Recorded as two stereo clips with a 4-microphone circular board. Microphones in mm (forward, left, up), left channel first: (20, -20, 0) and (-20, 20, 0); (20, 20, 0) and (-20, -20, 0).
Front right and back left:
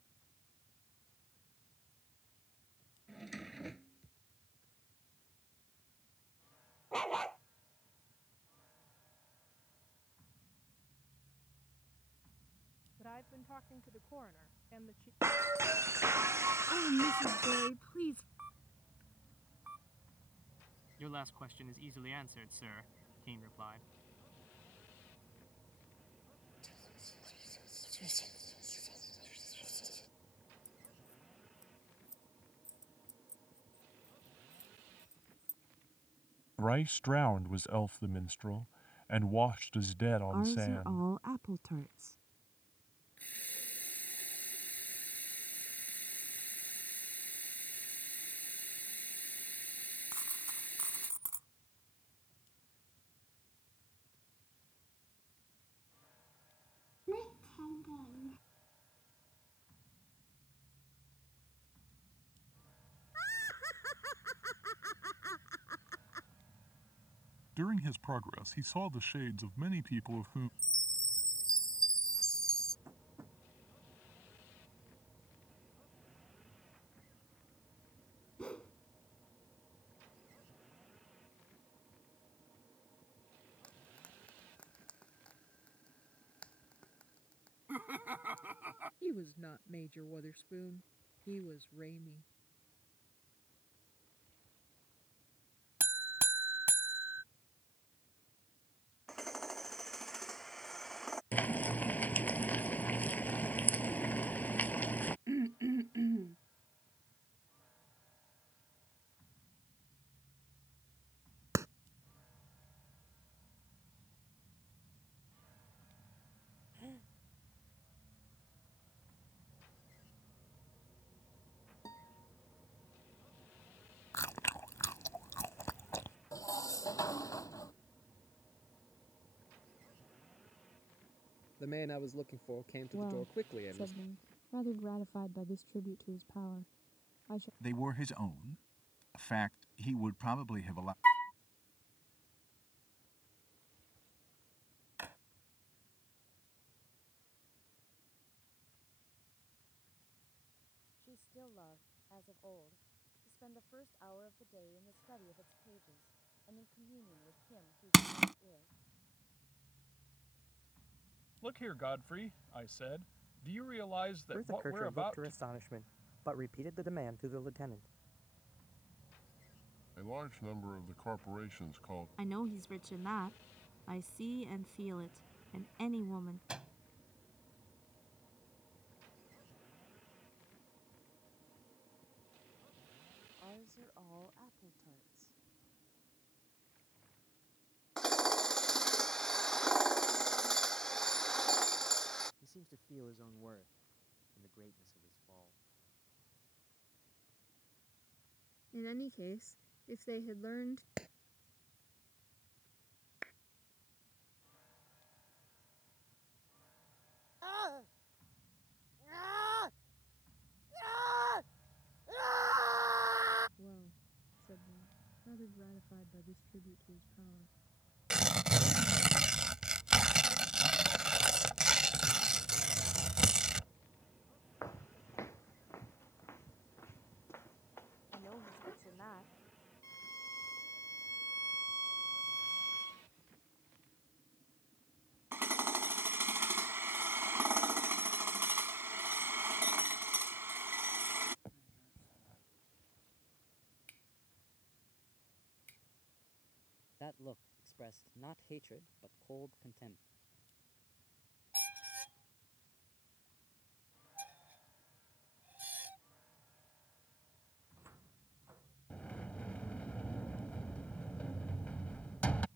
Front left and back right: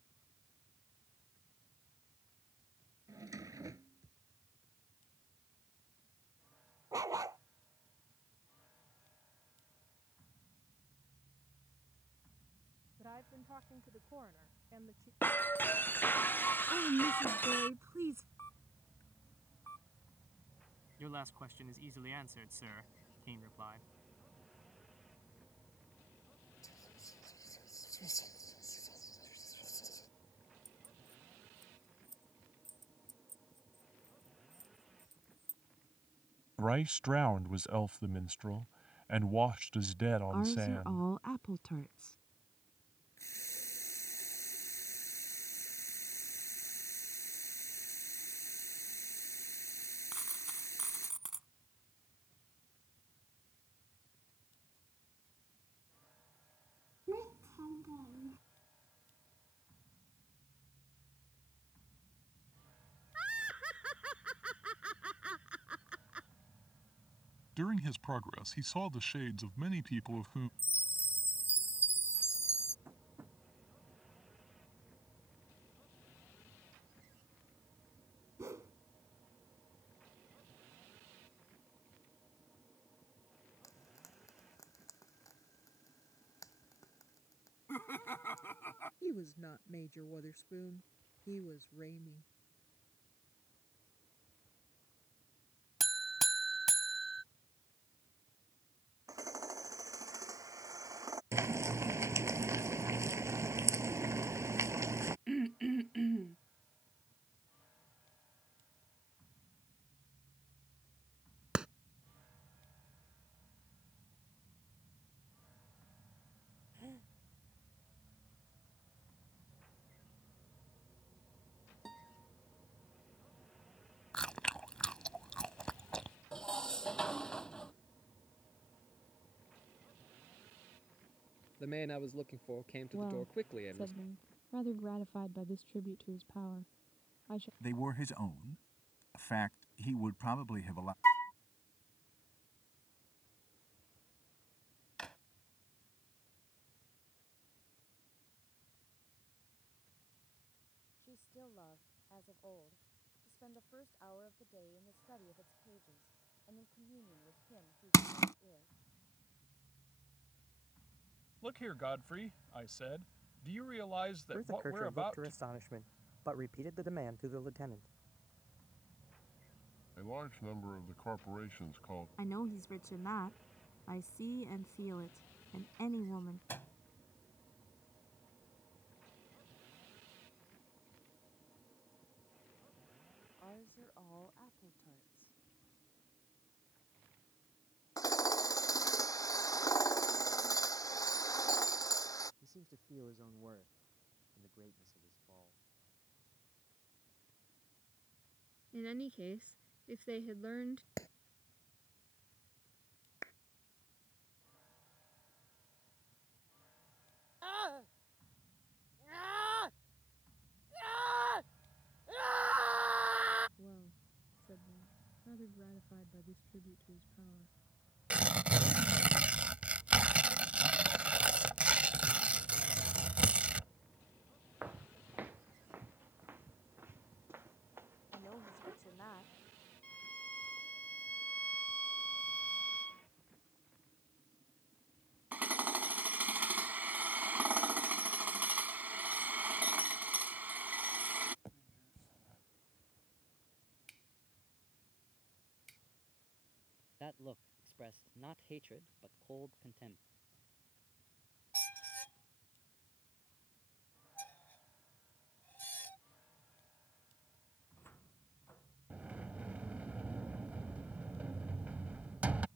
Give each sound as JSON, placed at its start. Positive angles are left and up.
{"t": 3.1, "sound": "a drawer", "azimuth_deg": -135}
{"t": 6.9, "sound": "a dog barking", "azimuth_deg": -125}
{"t": 13.0, "sound": "a woman speaking", "azimuth_deg": -115}
{"t": 15.2, "sound": "breaking glass", "azimuth_deg": 100}
{"t": 16.7, "sound": "a woman speaking", "azimuth_deg": -105}
{"t": 18.4, "sound": "a camera shutter", "azimuth_deg": 80}
{"t": 21.0, "sound": "a man speaking", "azimuth_deg": -170}
{"t": 26.6, "sound": "whispering", "azimuth_deg": 35}
{"t": 30.6, "sound": "keys jangling", "azimuth_deg": -40}
{"t": 36.6, "sound": "a man speaking", "azimuth_deg": -80}
{"t": 40.3, "sound": "a woman speaking", "azimuth_deg": 115}
{"t": 43.2, "sound": "a running tap", "azimuth_deg": 15}
{"t": 50.1, "sound": "a dropped coin", "azimuth_deg": 140}
{"t": 57.1, "sound": "a child speaking", "azimuth_deg": -115}
{"t": 63.1, "sound": "laughter", "azimuth_deg": -70}
{"t": 67.6, "sound": "a man speaking", "azimuth_deg": 125}
{"t": 70.6, "sound": "a chime", "azimuth_deg": 30}
{"t": 72.8, "sound": "tapping", "azimuth_deg": 170}
{"t": 78.4, "sound": "a whoosh", "azimuth_deg": -115}
{"t": 83.6, "sound": "frying", "azimuth_deg": 25}
{"t": 87.7, "sound": "laughter", "azimuth_deg": 85}
{"t": 89.0, "sound": "a woman speaking", "azimuth_deg": 15}
{"t": 95.8, "sound": "a buzzer", "azimuth_deg": 130}
{"t": 99.1, "sound": "hammering", "azimuth_deg": -130}
{"t": 101.3, "sound": "frying", "azimuth_deg": -105}
{"t": 105.3, "sound": "throat clearing", "azimuth_deg": 130}
{"t": 111.5, "sound": "a clap", "azimuth_deg": 150}
{"t": 116.7, "sound": "a gasp", "azimuth_deg": 180}
{"t": 121.8, "sound": "a guitar", "azimuth_deg": -45}
{"t": 124.1, "sound": "chewing", "azimuth_deg": -30}
{"t": 126.3, "sound": "dishes clattering", "azimuth_deg": -35}
{"t": 131.6, "sound": "a man speaking", "azimuth_deg": -25}
{"t": 132.9, "sound": "a woman speaking", "azimuth_deg": -25}
{"t": 137.6, "sound": "a man speaking", "azimuth_deg": 20}
{"t": 141.0, "sound": "a flute", "azimuth_deg": 5}
{"t": 145.0, "sound": "a drawer", "azimuth_deg": 115}
{"t": 151.0, "sound": "a woman speaking", "azimuth_deg": 0}
{"t": 157.9, "sound": "crushing", "azimuth_deg": 45}
{"t": 161.4, "sound": "a man speaking", "azimuth_deg": -20}
{"t": 164.3, "sound": "a man speaking", "azimuth_deg": 180}
{"t": 170.0, "sound": "a man speaking", "azimuth_deg": 60}
{"t": 172.2, "sound": "a woman speaking", "azimuth_deg": 50}
{"t": 176.5, "sound": "a microwave", "azimuth_deg": 70}
{"t": 183.4, "sound": "a woman speaking", "azimuth_deg": 100}
{"t": 188.0, "sound": "hammering", "azimuth_deg": 35}
{"t": 192.4, "sound": "a man speaking", "azimuth_deg": -135}
{"t": 198.7, "sound": "a woman speaking", "azimuth_deg": -70}
{"t": 201.0, "sound": "a clap", "azimuth_deg": 60}
{"t": 203.2, "sound": "a clap", "azimuth_deg": 30}
{"t": 207.4, "sound": "a scream", "azimuth_deg": 160}
{"t": 213.6, "sound": "a woman speaking", "azimuth_deg": -10}
{"t": 218.1, "sound": "tearing paper", "azimuth_deg": -165}
{"t": 224.6, "sound": "footsteps", "azimuth_deg": -75}
{"t": 228.1, "sound": "a woman speaking", "azimuth_deg": 5}
{"t": 229.8, "sound": "a violin", "azimuth_deg": -20}
{"t": 235.3, "sound": "hammering", "azimuth_deg": 170}
{"t": 241.4, "sound": "a finger snap", "azimuth_deg": -45}
{"t": 247.0, "sound": "a man speaking", "azimuth_deg": -75}
{"t": 251.5, "sound": "a squeak", "azimuth_deg": 90}
{"t": 257.6, "sound": "a cupboard door", "azimuth_deg": 95}
{"t": 258.9, "sound": "a sliding door", "azimuth_deg": -95}